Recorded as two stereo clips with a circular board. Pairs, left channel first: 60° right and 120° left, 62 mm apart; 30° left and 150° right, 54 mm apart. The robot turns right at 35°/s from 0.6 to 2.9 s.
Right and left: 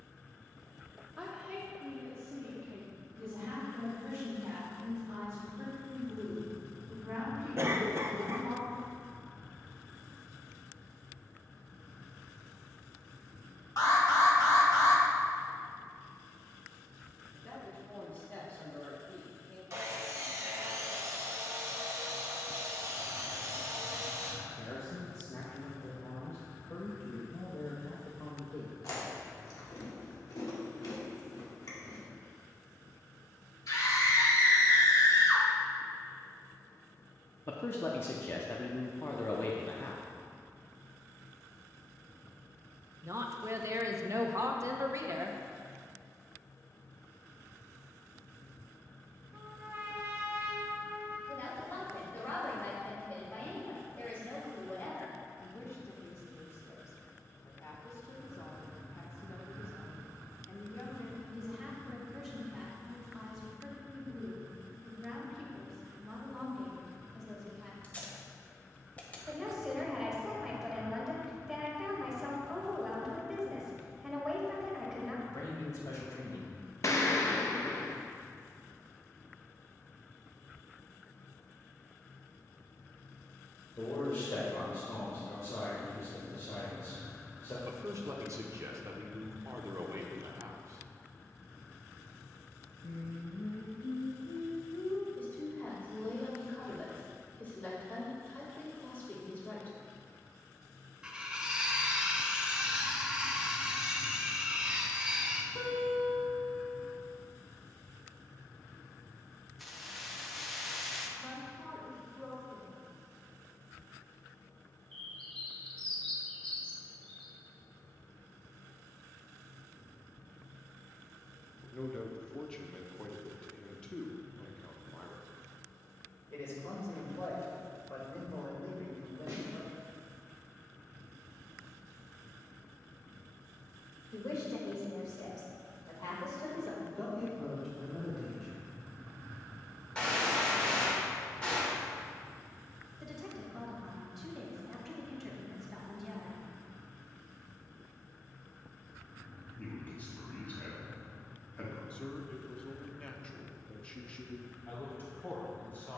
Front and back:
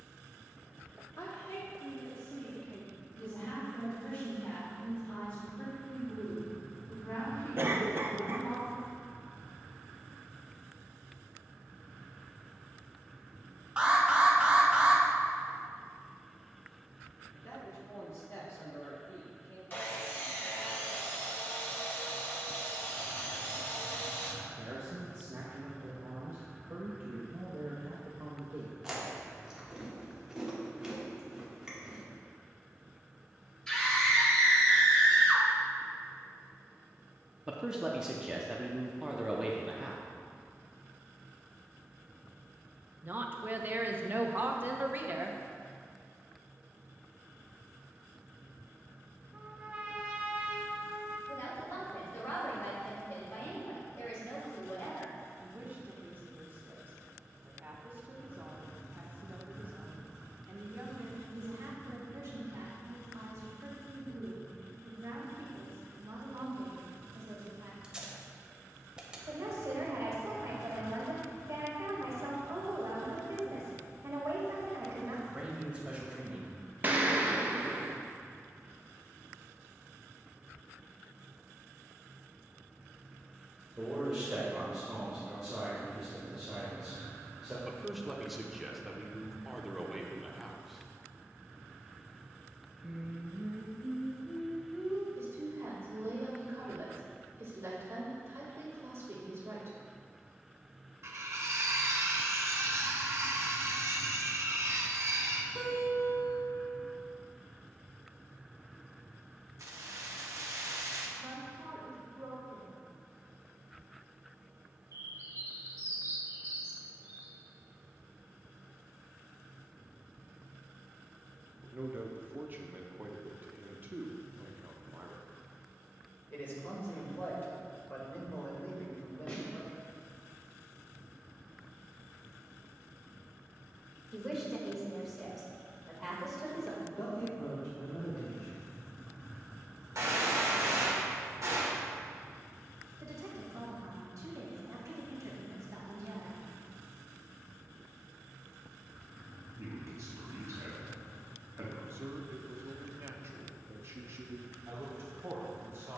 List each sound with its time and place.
1.2 s a woman speaking: 40° left, 1.0 m; by 3.0 s 100° left, 1.0 m
3.1 s a woman speaking: 70° left, 2.5 m
7.6 s a cough: 165° left, 0.6 m
13.8 s an alarm: 80° right, 1.2 m
17.3 s a man speaking: straight ahead, 2 m
19.7 s sawing: 80° left, 0.9 m
24.4 s a man speaking: 105° right, 0.8 m
28.8 s chewing: 75° right, 1.4 m
33.7 s a scream: 50° right, 2 m
37.5 s a man speaking: 80° right, 0.5 m
43.0 s a woman speaking: 155° left, 0.6 m
49.3 s a trumpet: 155° left, 1.1 m
51.3 s a woman speaking: 5° right, 2.5 m
55.4 s a woman speaking: 100° right, 1.2 m
61.3 s a woman speaking: 155° right, 1.8 m
67.8 s tape being pulled: 95° right, 1.1 m
69.3 s a woman speaking: 160° right, 1.7 m
75.3 s a man speaking: 85° right, 1.8 m
76.8 s an explosion: 95° right, 0.7 m
83.8 s a man speaking: 75° right, 1.5 m
87.7 s a man speaking: 120° left, 0.8 m
92.8 s singing: 60° right, 0.9 m
95.2 s a woman speaking: 120° right, 2.5 m
101.0 s cutlery clinking: 170° right, 0.7 m
105.5 s a guitar: 90° right, 2.5 m
109.6 s keys jangling: 150° right, 0.9 m
111.2 s a woman speaking: 135° right, 2.5 m
114.9 s a bird: 135° right, 1.6 m
121.6 s a man speaking: 125° right, 0.6 m
126.3 s a man speaking: 20° right, 1.7 m
129.3 s a snare drum: 90° left, 1.8 m
134.1 s a woman speaking: 60° right, 1.7 m
136.8 s a man speaking: 30° left, 1.0 m
139.9 s a gunshot: 135° right, 1.7 m
143.0 s a woman speaking: 150° right, 1.8 m
149.6 s a man speaking: 125° right, 1.3 m
151.9 s a man speaking: 130° right, 0.6 m
154.7 s a man speaking: 120° right, 2 m